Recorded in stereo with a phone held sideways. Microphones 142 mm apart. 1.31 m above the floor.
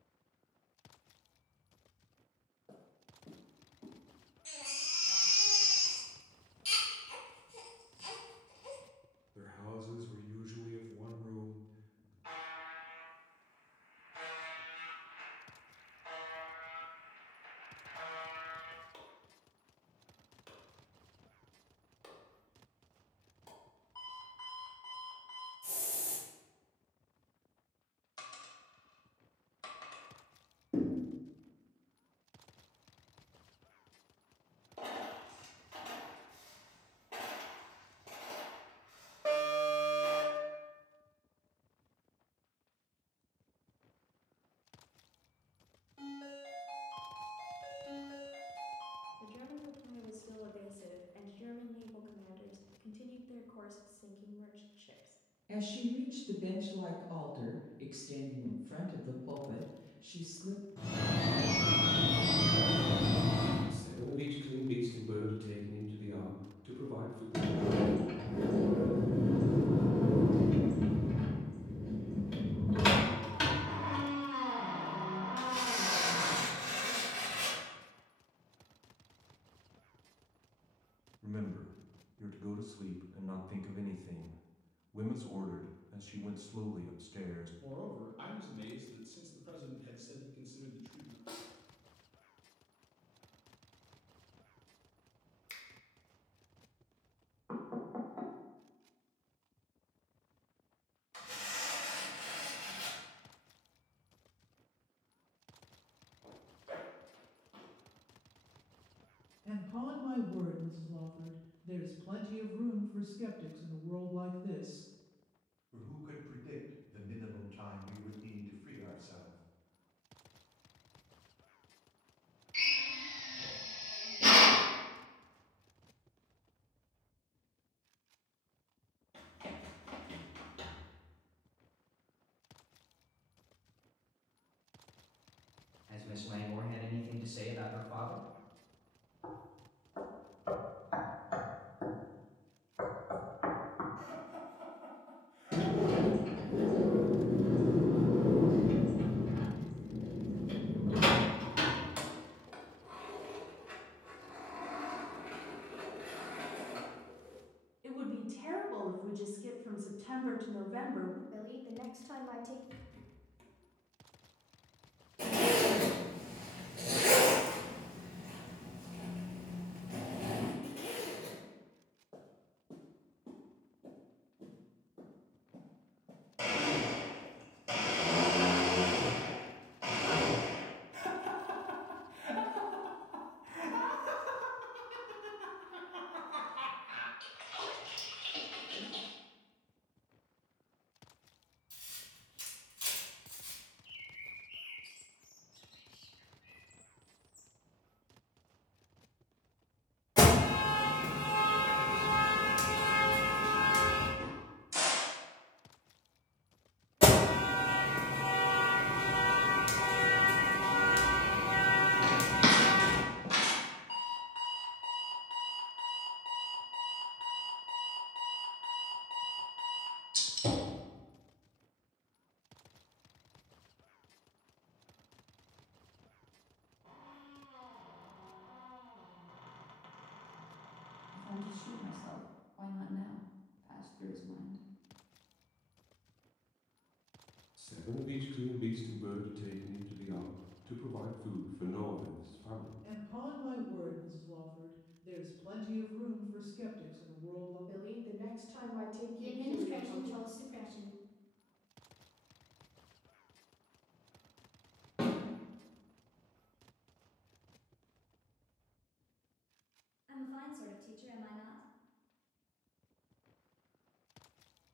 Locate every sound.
2.7 s footsteps: 30° right (ahead or behind), 1.4 m; by 3.9 s 50° right (ahead or behind), 1.9 m
4.5 s a baby crying: 45° left (ahead or behind), 0.9 m
9.3 s a man speaking: 30° right (ahead or behind), 1.0 m
12.2 s a buzzer: 45° right (ahead or behind), 1.9 m
18.9 s chopping: centre (ahead or behind), 1.1 m
23.9 s an alarm clock: 25° left (ahead or behind), 1.2 m
25.6 s a hiss: 55° right (ahead or behind), 1.3 m
28.2 s a dropped coin: 30° left (ahead or behind), 0.7 m
30.7 s a thud: 20° right (ahead or behind), 1.0 m
34.8 s a dropped coin: 55° right (ahead or behind), 1.7 m
39.2 s an alarm: 25° right (ahead or behind), 1.1 m
46.0 s a ringtone: 40° right (ahead or behind), 1.2 m
49.2 s a woman speaking: 55° left (ahead or behind), 0.7 m
55.5 s a woman speaking: 80° right, 1.1 m
60.8 s a phone ringing: 25° left (ahead or behind), 0.7 m
63.7 s a man speaking: 50° right (ahead or behind), 1.5 m
67.3 s a sliding door: 5° left (ahead or behind), 1.3 m
73.7 s a squeak: 30° right (ahead or behind), 1.5 m
75.4 s tearing paper: 65° right (ahead or behind), 1.1 m
81.2 s a man speaking: 25° right (ahead or behind), 0.6 m
87.6 s a man speaking: 45° right (ahead or behind), 1.0 m
91.3 s a snare drum: 35° left (ahead or behind), 0.6 m
95.5 s a finger snap: 60° left (ahead or behind), 0.6 m
97.5 s knocking: 20° right (ahead or behind), 0.8 m
101.1 s tearing paper: 60° right (ahead or behind), 1.9 m
106.2 s a zipper: 40° right (ahead or behind), 0.8 m
109.5 s a woman speaking: 35° right (ahead or behind), 0.6 m
115.7 s a man speaking: 60° right (ahead or behind), 1.3 m
122.5 s a drill: 65° right (ahead or behind), 0.8 m
129.1 s running footsteps: 50° right (ahead or behind), 1.9 m; by 130.9 s 55° right (ahead or behind), 2.5 m
135.9 s a man speaking: 30° right (ahead or behind), 1.2 m
139.2 s knocking: 40° left (ahead or behind), 0.8 m
144.0 s laughter: 50° right (ahead or behind), 1.9 m
145.5 s a sliding door: 75° right (ahead or behind), 1.6 m
151.8 s keys jangling: 10° right (ahead or behind), 0.6 m
157.8 s a woman speaking: 55° right (ahead or behind), 1.0 m
161.3 s a woman speaking: 25° right (ahead or behind), 0.7 m
162.7 s a rattle: 45° right (ahead or behind), 0.6 m
165.2 s a zipper: 85° right, 1.0 m
170.6 s a zipper: 45° left (ahead or behind), 0.6 m
172.1 s footsteps: 30° right (ahead or behind), 1.5 m; by 177.3 s 55° right (ahead or behind), 3.5 m
176.4 s a blender: 20° right (ahead or behind), 1.5 m
180.9 s laughter: 55° right (ahead or behind), 0.7 m
187.2 s a splash: 5° right (ahead or behind), 1.5 m
191.7 s a camera shutter: 30° right (ahead or behind), 1.8 m
193.8 s a bird: 35° left (ahead or behind), 0.6 m
200.2 s an alarm: 30° left (ahead or behind), 1.0 m
204.2 s a crack: 25° right (ahead or behind), 0.9 m
207.0 s an alarm: 40° left (ahead or behind), 0.7 m
212.0 s footsteps: 35° right (ahead or behind), 1.7 m; by 213.6 s 50° right (ahead or behind), 2.5 m
213.9 s an alarm clock: 45° left (ahead or behind), 0.7 m
220.1 s a gunshot: 85° right, 0.7 m
226.8 s a squeak: 40° right (ahead or behind), 0.7 m
231.1 s a woman speaking: 35° left (ahead or behind), 1.1 m
237.6 s a man speaking: 30° left (ahead or behind), 1.0 m
242.8 s a woman speaking: 70° right (ahead or behind), 1.9 m
247.7 s a woman speaking: 50° right (ahead or behind), 1.5 m
249.2 s a woman speaking: 50° right (ahead or behind), 1.8 m
255.0 s a snare drum: 5° left (ahead or behind), 1.4 m
260.1 s a woman speaking: 80° right, 1.1 m